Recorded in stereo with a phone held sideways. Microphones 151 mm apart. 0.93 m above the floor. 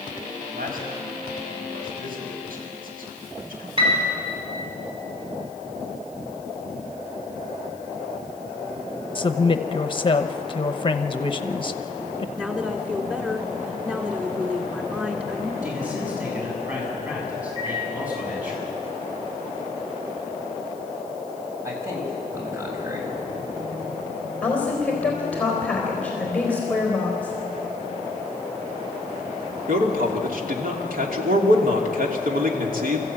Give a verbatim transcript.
Submit yourself to your friend's wishes. Now that I feel better, now that I believe my mind, I... Dean has since taken a private practice and also ventured. I think, on the contrary. Allison picked up the top package, a big square box. Fyodor Pavlovich did not catch or would not catch the malignancy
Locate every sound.
0.5 s a man speaking: 75° right (ahead or behind), 5 m
3.8 s a piano: 35° right (ahead or behind), 6 m
9.2 s a woman speaking: 35° left (ahead or behind), 1.0 m
12.3 s a woman speaking: 10° right (ahead or behind), 2.5 m
15.6 s a man speaking: 10° right (ahead or behind), 7.5 m
17.6 s a microwave: 30° right (ahead or behind), 5.5 m
21.6 s a man speaking: 20° right (ahead or behind), 5 m
24.4 s a woman speaking: 10° left (ahead or behind), 3.5 m
29.7 s a man speaking: 70° right (ahead or behind), 2.5 m